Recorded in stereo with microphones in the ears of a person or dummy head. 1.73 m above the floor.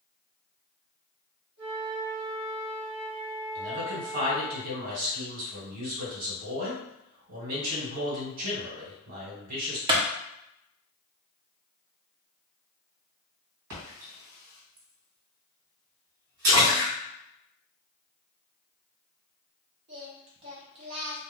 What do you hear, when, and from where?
1.6 s a flute: 75° right (ahead or behind), 1.5 m
3.5 s a man speaking: 45° right (ahead or behind), 1.5 m
9.9 s a clap: 25° right (ahead or behind), 0.7 m
13.7 s a splash: 65° right (ahead or behind), 1.7 m
19.9 s singing: 30° right (ahead or behind), 0.7 m